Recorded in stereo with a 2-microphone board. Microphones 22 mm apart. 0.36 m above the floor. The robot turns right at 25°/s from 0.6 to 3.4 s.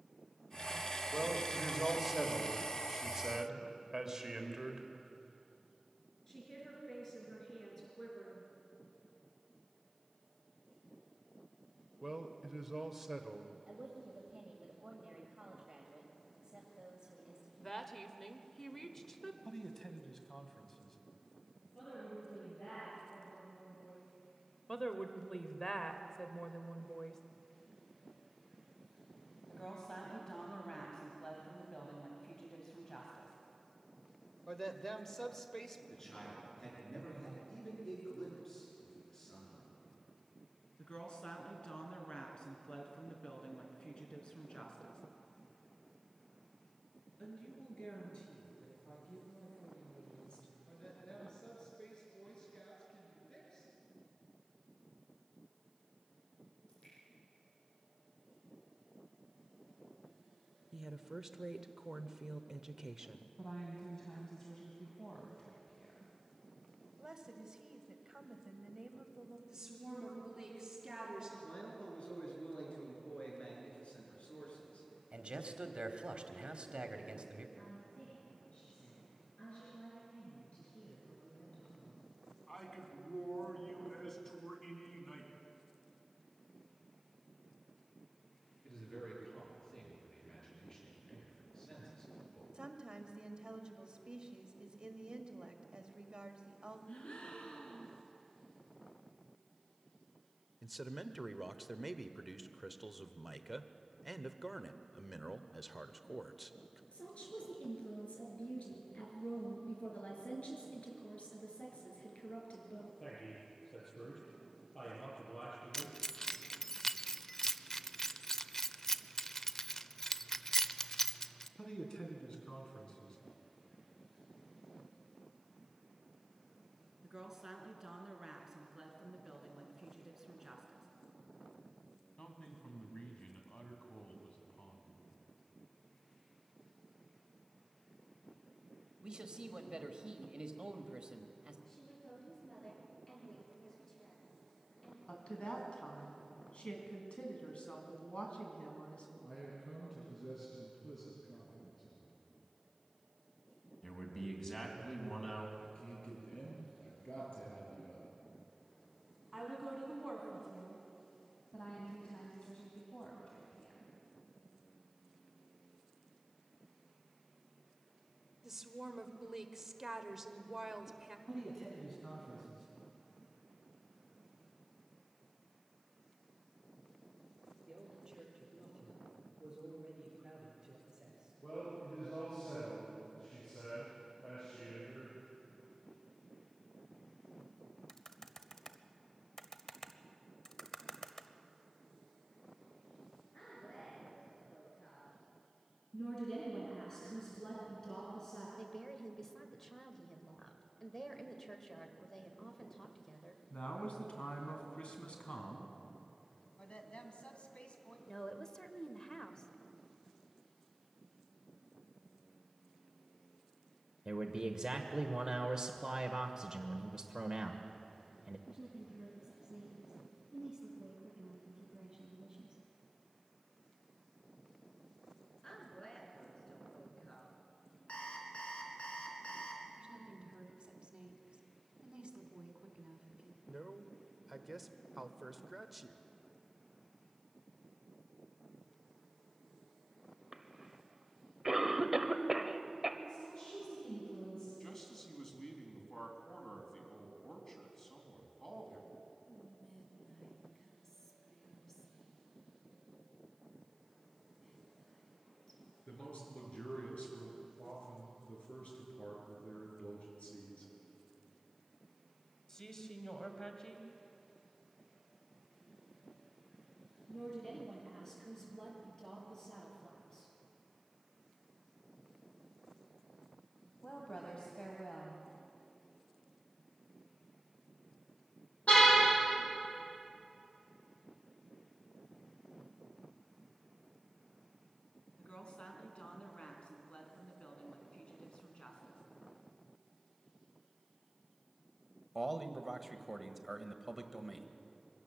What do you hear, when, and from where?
1.1 s a man speaking: 165° left, 1.8 m; by 4.9 s 135° right, 1.8 m
6.3 s a woman speaking: 20° left (ahead or behind), 5.5 m
12.0 s a man speaking: 10° right (ahead or behind), 1.1 m
13.7 s a woman speaking: 35° right (ahead or behind), 2 m
17.6 s a woman speaking: 20° left (ahead or behind), 1.5 m
19.4 s a man speaking: 15° left (ahead or behind), 1.8 m
21.8 s a woman speaking: 60° left (ahead or behind), 9 m
24.7 s a woman speaking: 25° left (ahead or behind), 1.2 m
29.5 s a woman speaking: 30° left (ahead or behind), 2.5 m
34.5 s a woman speaking: 20° left (ahead or behind), 1.2 m
35.9 s a man speaking: 25° left (ahead or behind), 6.5 m
40.8 s a woman speaking: 50° left (ahead or behind), 3.5 m
47.2 s a woman speaking: 55° left (ahead or behind), 5.5 m
50.7 s a woman speaking: 35° left (ahead or behind), 5.5 m
56.7 s dripping: 75° left (ahead or behind), 8.5 m
60.7 s a woman speaking: 20° right (ahead or behind), 0.8 m
63.4 s a woman speaking: 30° left (ahead or behind), 2.5 m
67.0 s a woman speaking: 30° right (ahead or behind), 1.9 m
69.5 s a woman speaking: 20° right (ahead or behind), 6 m
71.4 s a man speaking: 75° left (ahead or behind), 5.5 m
75.1 s a man speaking: 60° right (ahead or behind), 1.6 m
77.5 s a woman speaking: 75° left (ahead or behind), 7 m
82.5 s a man speaking: 15° left (ahead or behind), 3.5 m
88.6 s a man speaking: 30° left (ahead or behind), 8 m
92.5 s a woman speaking: 45° right (ahead or behind), 1.8 m
96.9 s a gasp: 75° left (ahead or behind), 2.5 m
100.6 s a man speaking: centre (ahead or behind), 0.8 m
106.9 s a woman speaking: 75° left (ahead or behind), 4.5 m
113.0 s a man speaking: 15° left (ahead or behind), 9.5 m
115.7 s keys jangling: 25° left (ahead or behind), 0.5 m
121.6 s a man speaking: 45° left (ahead or behind), 3.5 m
127.0 s a woman speaking: 10° right (ahead or behind), 3.5 m
132.2 s a man speaking: 65° left (ahead or behind), 3 m
139.0 s a man speaking: 45° right (ahead or behind), 1.3 m
141.7 s a woman speaking: 30° left (ahead or behind), 8 m
145.1 s a woman speaking: 65° left (ahead or behind), 3.5 m
149.2 s a man speaking: 15° left (ahead or behind), 5 m
153.8 s a man speaking: 25° left (ahead or behind), 3.5 m
155.6 s a man speaking: 65° left (ahead or behind), 5.5 m
159.3 s a woman speaking: 5° right (ahead or behind), 3.5 m
161.5 s a woman speaking: 65° left (ahead or behind), 3 m
168.4 s a woman speaking: 15° right (ahead or behind), 1.2 m
171.3 s a man speaking: 15° left (ahead or behind), 3.5 m
177.7 s a man speaking: 30° right (ahead or behind), 5 m
181.4 s a man speaking: 40° left (ahead or behind), 9 m
187.9 s typing on a keyboard: 25° left (ahead or behind), 0.9 m
193.3 s a woman speaking: 55° left (ahead or behind), 5 m
195.9 s a woman speaking: 30° left (ahead or behind), 5 m
198.6 s a woman speaking: 25° left (ahead or behind), 1.5 m
203.5 s a man speaking: 70° left (ahead or behind), 3 m
206.6 s a woman speaking: 70° left (ahead or behind), 2 m
208.1 s a woman speaking: 35° left (ahead or behind), 1.2 m
214.1 s a man speaking: 30° right (ahead or behind), 1.1 m
218.5 s a woman speaking: 20° right (ahead or behind), 4 m
225.4 s a woman speaking: 35° left (ahead or behind), 4.5 m
227.9 s an alarm clock: 70° left (ahead or behind), 2.5 m
229.8 s a woman speaking: 50° right (ahead or behind), 2.5 m
233.5 s a man speaking: centre (ahead or behind), 1.0 m
240.3 s a cough: 10° right (ahead or behind), 1.3 m
243.1 s a woman speaking: 55° left (ahead or behind), 9.5 m
244.6 s a man speaking: 20° left (ahead or behind), 3.5 m
249.3 s whispering: 20° left (ahead or behind), 3.5 m
255.9 s a man speaking: 75° left (ahead or behind), 5 m
262.5 s a man speaking: 25° left (ahead or behind), 1.8 m
267.1 s a woman speaking: 30° left (ahead or behind), 7 m
273.8 s a woman speaking: 55° left (ahead or behind), 2 m
278.7 s a car horn: 80° left, 9.5 m
285.2 s a woman speaking: 65° left (ahead or behind), 3.5 m
292.1 s a man speaking: 5° right (ahead or behind), 1.4 m